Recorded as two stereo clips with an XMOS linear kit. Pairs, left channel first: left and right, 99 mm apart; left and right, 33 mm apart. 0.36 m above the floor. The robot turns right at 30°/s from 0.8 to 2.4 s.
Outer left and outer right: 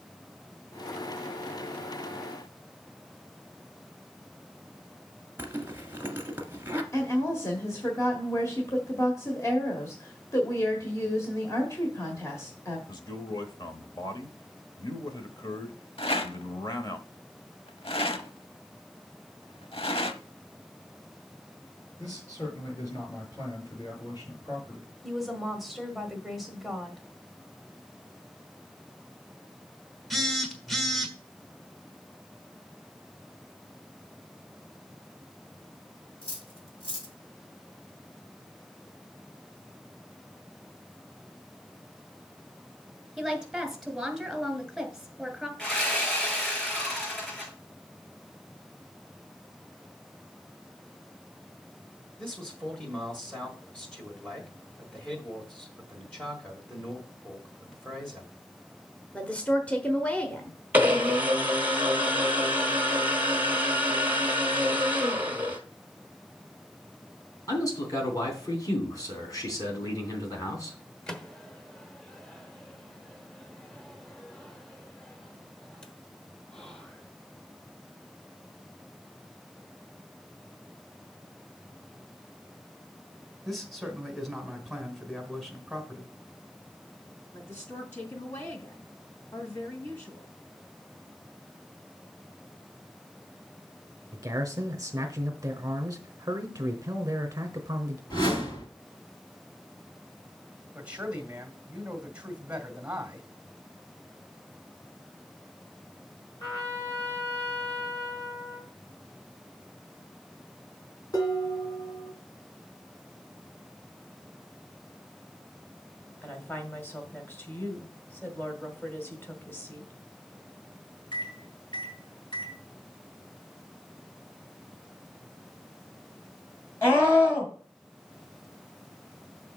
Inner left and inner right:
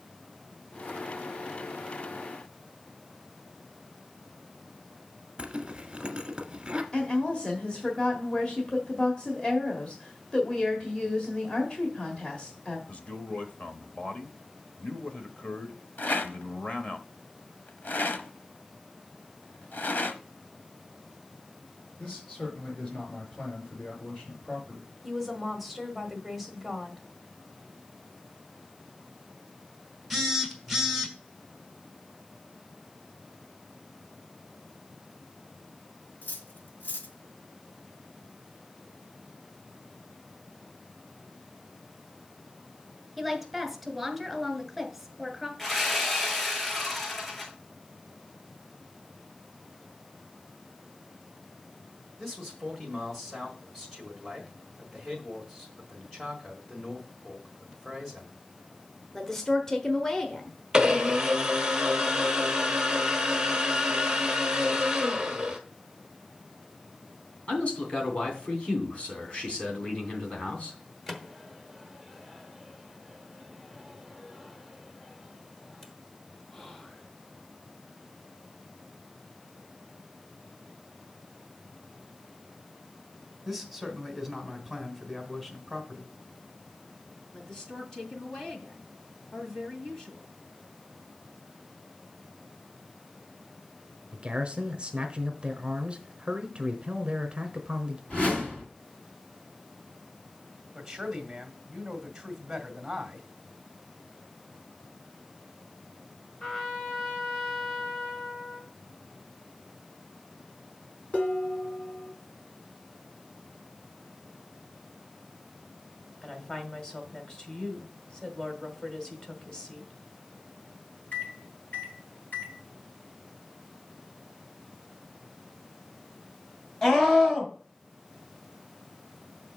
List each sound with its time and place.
5.4 s a zipper: 20° right (ahead or behind), 1.6 m
6.9 s a woman speaking: 30° left (ahead or behind), 1.6 m
12.9 s a man speaking: 45° left (ahead or behind), 1.1 m
16.0 s a rattle: 70° left (ahead or behind), 0.7 m
22.0 s a man speaking: 40° left (ahead or behind), 5 m
25.0 s a woman speaking: centre (ahead or behind), 1.3 m
30.1 s a phone buzzing: centre (ahead or behind), 1.3 m
36.2 s cutlery clinking: 65° left (ahead or behind), 1.2 m
43.2 s a woman speaking: centre (ahead or behind), 2 m
45.6 s sawing: 10° left (ahead or behind), 4 m
52.2 s a man speaking: 10° left (ahead or behind), 1.8 m
59.1 s a woman speaking: 15° left (ahead or behind), 1.1 m
60.7 s a blender: 20° right (ahead or behind), 1.7 m
67.5 s a man speaking: 40° left (ahead or behind), 3 m
71.1 s a microwave: 5° left (ahead or behind), 1.0 m
76.5 s whispering: 10° left (ahead or behind), 4.5 m
83.5 s a man speaking: centre (ahead or behind), 1.7 m
87.3 s a woman speaking: 25° left (ahead or behind), 1.9 m
94.1 s a man speaking: 35° right (ahead or behind), 1.1 m
98.1 s a whoosh: 45° left (ahead or behind), 3 m
100.8 s a man speaking: 15° right (ahead or behind), 1.9 m
106.4 s a trumpet: 30° left (ahead or behind), 4.5 m
111.1 s dishes clattering: 45° left (ahead or behind), 2.5 m
116.2 s a woman speaking: 20° left (ahead or behind), 1.7 m
121.1 s a microwave: 55° left (ahead or behind), 3 m
126.8 s a scream: 25° left (ahead or behind), 4.5 m